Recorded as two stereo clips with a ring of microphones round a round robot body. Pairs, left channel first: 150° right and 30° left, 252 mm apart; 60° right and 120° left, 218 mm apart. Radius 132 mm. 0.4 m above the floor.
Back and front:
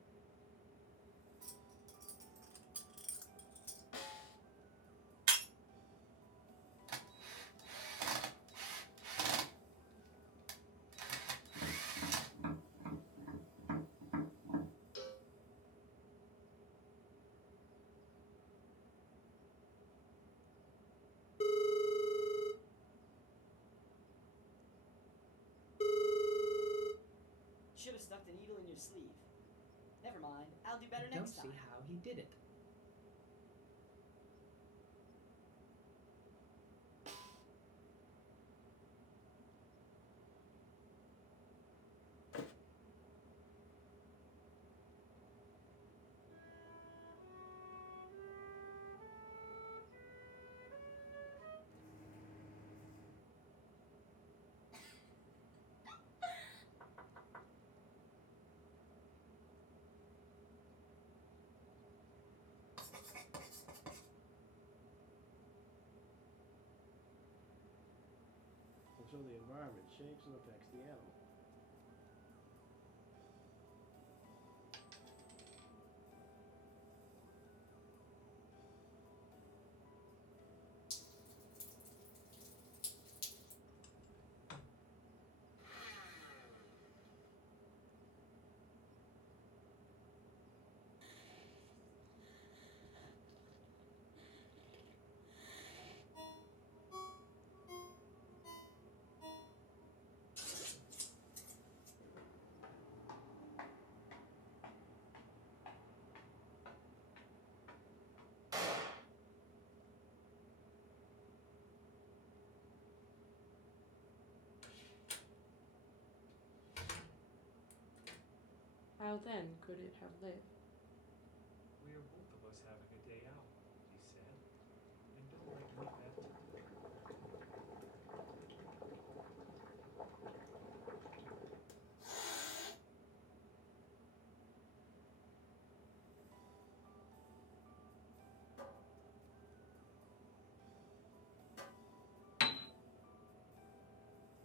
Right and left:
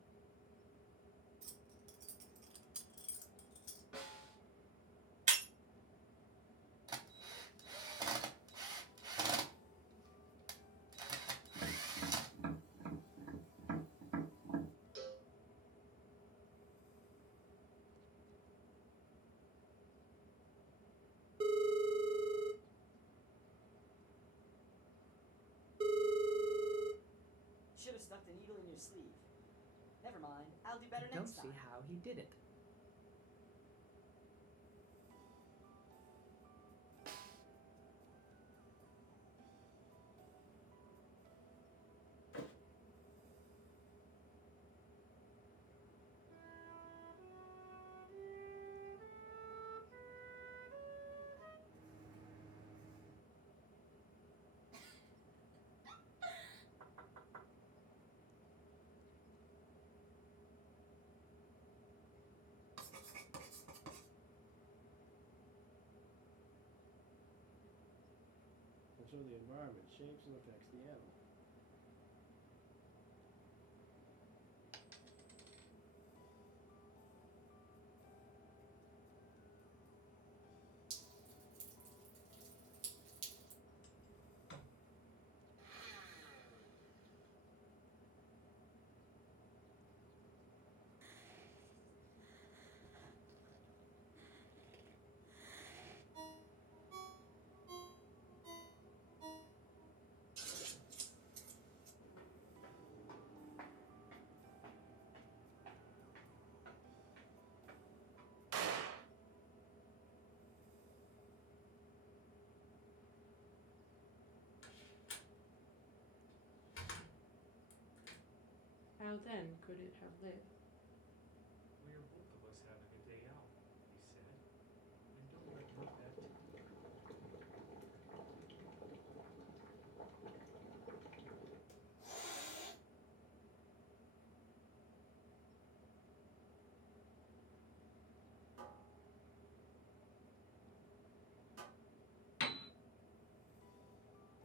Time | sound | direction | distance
1.4 | keys jangling | 105° left | 1.8 m
3.9 | a snare drum | 155° right | 1.5 m
5.3 | breaking glass | 60° left | 1.5 m
6.9 | a drill | 45° left | 1.3 m
11.6 | tapping | 75° left | 2.5 m
14.9 | a cowbell | 170° left | 1.1 m
21.4 | a phone ringing | 165° left | 0.5 m
27.8 | a man speaking | 125° right | 1.1 m
30.9 | a man speaking | 50° left | 1.0 m
37.1 | a snare drum | 85° left | 0.5 m
42.3 | a thud | 105° right | 0.6 m
46.3 | a flute | 75° left | 2 m
51.7 | a microwave | 175° left | 1.1 m
54.7 | a giggle | 120° left | 3 m
56.8 | knocking | 125° left | 3.5 m
62.8 | writing | 115° left | 3 m
69.0 | a man speaking | 115° left | 0.8 m
74.7 | a dropped coin | 35° left | 1.3 m
80.9 | dripping | 150° left | 3 m
83.7 | a sliding door | 110° right | 0.9 m
85.6 | a blender | 145° left | 3.5 m
91.0 | whispering | 55° left | 0.8 m
96.1 | a ringtone | 135° left | 2.5 m
100.4 | scissors | 125° left | 3 m
102.0 | footsteps | 100° right | 1.0 m
108.5 | a gunshot | 105° left | 1.0 m
114.6 | a door slam | 85° right | 1.1 m
119.0 | a woman speaking | 90° right | 1.0 m
121.8 | a man speaking | 135° left | 3.5 m
125.3 | boiling | 80° right | 1.6 m
131.7 | a hiss | 115° right | 0.9 m
138.6 | a cupboard door | 155° left | 2.5 m
142.4 | a piano | 110° right | 0.7 m